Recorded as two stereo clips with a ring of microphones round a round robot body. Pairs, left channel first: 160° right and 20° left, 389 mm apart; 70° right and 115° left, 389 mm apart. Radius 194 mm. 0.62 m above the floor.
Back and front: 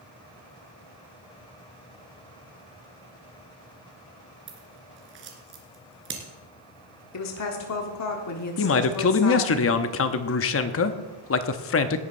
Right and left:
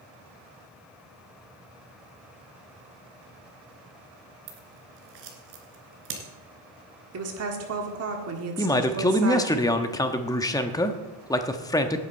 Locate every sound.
4.5 s scissors: 85° left, 2.5 m
7.1 s a woman speaking: 160° left, 1.5 m
8.6 s a man speaking: 140° right, 0.8 m